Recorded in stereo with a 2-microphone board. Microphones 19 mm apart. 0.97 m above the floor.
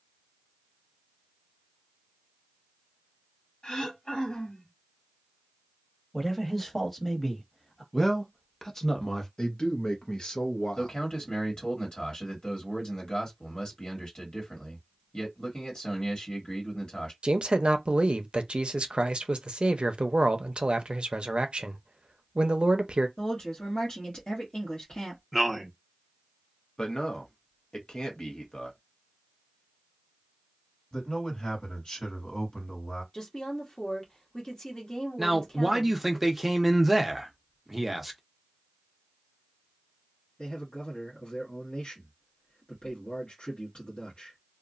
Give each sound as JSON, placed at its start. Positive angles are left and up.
{"t": 3.6, "sound": "throat clearing", "side_deg": 60, "distance_m": 2.0}
{"t": 6.1, "sound": "a man speaking", "side_deg": 15, "distance_m": 1.2}
{"t": 7.9, "sound": "a man speaking", "side_deg": 25, "distance_m": 1.0}
{"t": 9.4, "sound": "a man speaking", "side_deg": 50, "distance_m": 1.0}
{"t": 10.8, "sound": "a man speaking", "side_deg": 45, "distance_m": 1.4}
{"t": 17.2, "sound": "a man speaking", "side_deg": -65, "distance_m": 0.6}
{"t": 23.2, "sound": "a woman speaking", "side_deg": 55, "distance_m": 1.4}
{"t": 25.3, "sound": "a man speaking", "side_deg": 5, "distance_m": 0.8}
{"t": 26.8, "sound": "a man speaking", "side_deg": 50, "distance_m": 1.2}
{"t": 30.9, "sound": "a man speaking", "side_deg": 65, "distance_m": 2.0}
{"t": 33.1, "sound": "a woman speaking", "side_deg": 40, "distance_m": 1.2}
{"t": 35.2, "sound": "a man speaking", "side_deg": -5, "distance_m": 0.7}
{"t": 40.4, "sound": "a man speaking", "side_deg": 60, "distance_m": 1.3}